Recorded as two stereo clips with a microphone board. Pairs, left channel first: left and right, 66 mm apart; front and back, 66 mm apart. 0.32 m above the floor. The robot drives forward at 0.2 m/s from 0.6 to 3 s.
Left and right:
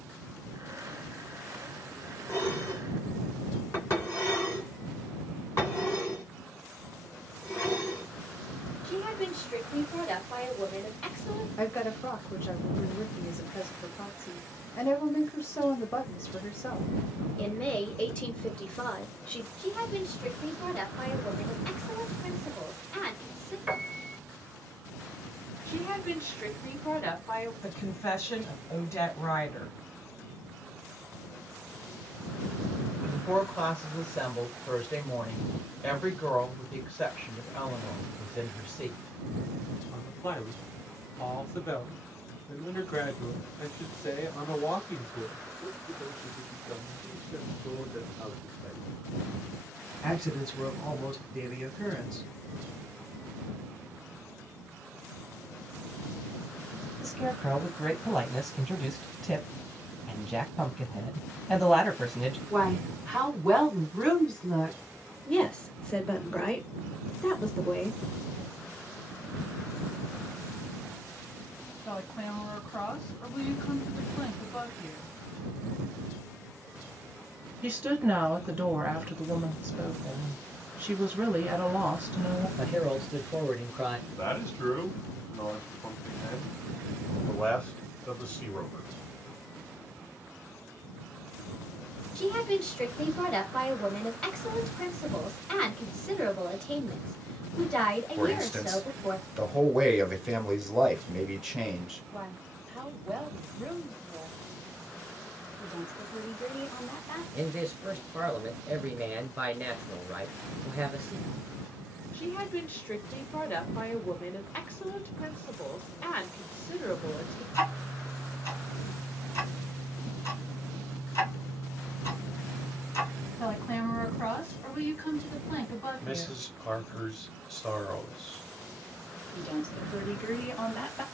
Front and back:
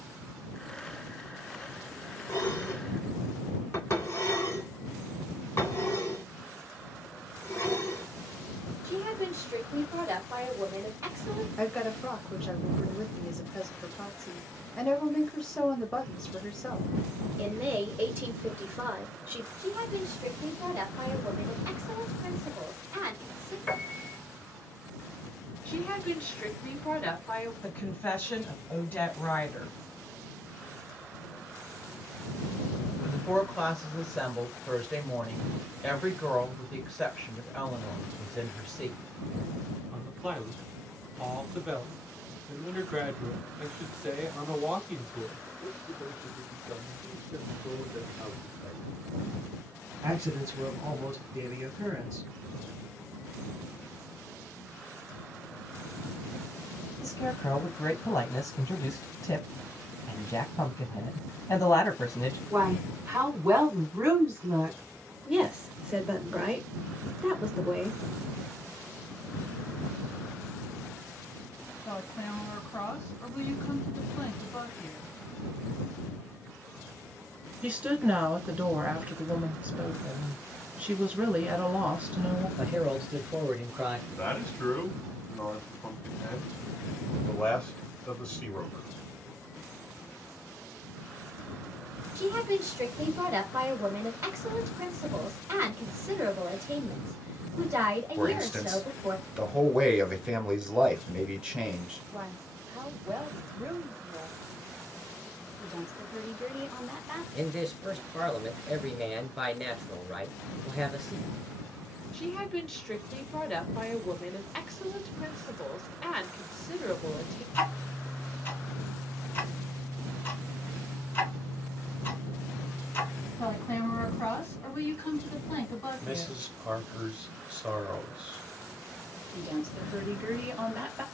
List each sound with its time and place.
2.3 s dishes clattering: 45° left, 2 m
8.8 s a woman speaking: 165° left, 2 m
11.6 s a woman speaking: 75° left, 1.0 m
17.4 s a woman speaking: 145° left, 1.1 m
19.6 s a woman speaking: 175° left, 2 m
23.7 s a piano: 30° right, 1.1 m
25.6 s a woman speaking: 65° left, 2 m
27.6 s a woman speaking: 55° left, 2 m
33.0 s a woman speaking: 75° left, 1.5 m
39.9 s a man speaking: 110° left, 1.2 m
45.6 s a man speaking: 155° right, 1.9 m
50.0 s a man speaking: 170° left, 2 m
57.0 s a man speaking: 5° left, 1.9 m
62.5 s a woman speaking: 155° left, 2 m
65.2 s a woman speaking: 135° left, 0.9 m
71.8 s a woman speaking: 25° left, 1.9 m
77.6 s a woman speaking: 140° right, 1.3 m
82.6 s a man speaking: 170° right, 1.0 m
84.1 s a man speaking: 70° left, 2 m
87.3 s a man speaking: 60° left, 1.3 m
92.2 s a woman speaking: 160° left, 1.6 m
98.2 s a man speaking: 160° right, 1.1 m
102.1 s a woman speaking: 175° right, 1.2 m
105.6 s a woman speaking: 105° left, 1.3 m
107.3 s a man speaking: 120° right, 1.3 m
112.1 s a woman speaking: 80° left, 1.0 m
117.5 s ticking: 60° left, 2 m
123.4 s a woman speaking: 50° left, 2.5 m
126.0 s a man speaking: 170° left, 1.4 m
129.3 s a woman speaking: 150° left, 2 m